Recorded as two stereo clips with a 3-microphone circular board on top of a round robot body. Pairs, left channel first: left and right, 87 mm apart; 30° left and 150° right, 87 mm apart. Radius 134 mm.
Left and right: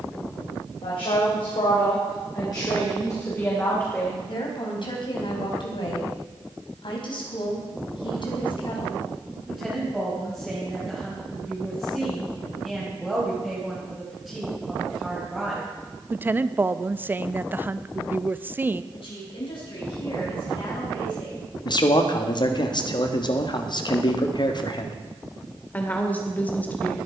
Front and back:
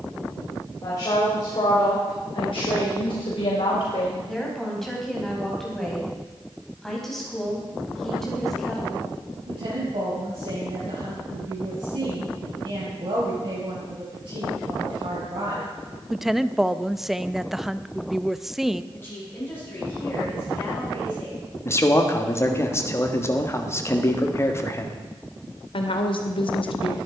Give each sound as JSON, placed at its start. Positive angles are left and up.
{"t": 0.8, "sound": "a woman speaking", "azimuth_deg": 80, "distance_m": 4.0}
{"t": 4.3, "sound": "a woman speaking", "azimuth_deg": 115, "distance_m": 4.0}
{"t": 9.5, "sound": "a woman speaking", "azimuth_deg": -170, "distance_m": 4.5}
{"t": 16.1, "sound": "a woman speaking", "azimuth_deg": -65, "distance_m": 0.7}
{"t": 18.9, "sound": "a woman speaking", "azimuth_deg": 95, "distance_m": 8.0}
{"t": 21.6, "sound": "a man speaking", "azimuth_deg": 85, "distance_m": 1.7}
{"t": 25.7, "sound": "a woman speaking", "azimuth_deg": 20, "distance_m": 2.0}